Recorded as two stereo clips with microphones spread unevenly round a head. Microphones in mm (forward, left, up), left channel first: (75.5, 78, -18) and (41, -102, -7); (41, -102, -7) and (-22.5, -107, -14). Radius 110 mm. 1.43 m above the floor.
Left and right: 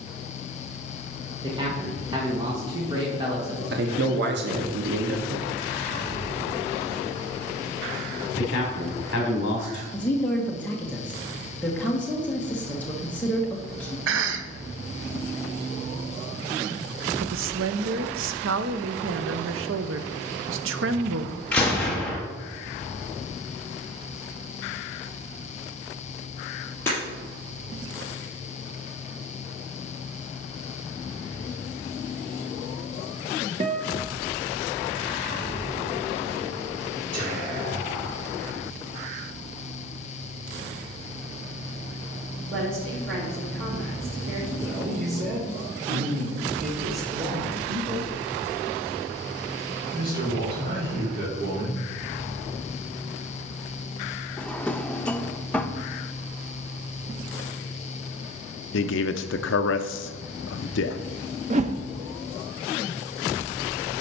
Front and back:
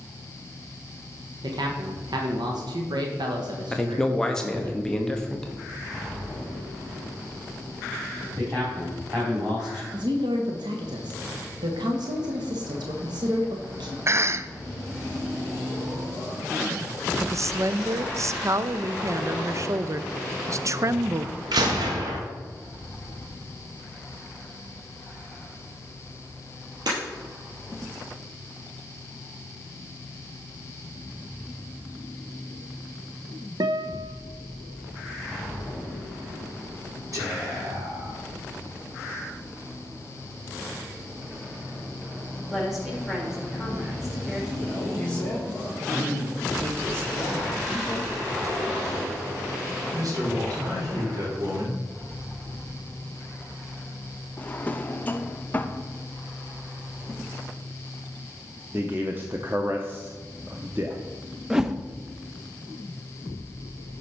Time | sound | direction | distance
1.4 | a man speaking | 175° right | 1.3 m
3.7 | a man speaking | 80° right | 1.0 m
8.4 | a man speaking | 120° left | 3.5 m
9.9 | a woman speaking | 165° left | 1.3 m
14.1 | a cough | 125° right | 0.7 m
17.2 | a woman speaking | 130° right | 0.5 m
21.5 | a gunshot | 160° left | 1.2 m
26.9 | breaking glass | 160° left | 4 m
33.6 | a guitar | 160° right | 0.8 m
37.1 | whispering | 145° right | 3.5 m
42.5 | a woman speaking | 90° right | 4.5 m
44.6 | a man speaking | 70° right | 2.0 m
49.9 | a man speaking | 155° right | 3.5 m
54.4 | a drawer | 5° right | 0.6 m
58.7 | a man speaking | 105° left | 0.5 m
61.5 | a whoosh | 90° right | 0.7 m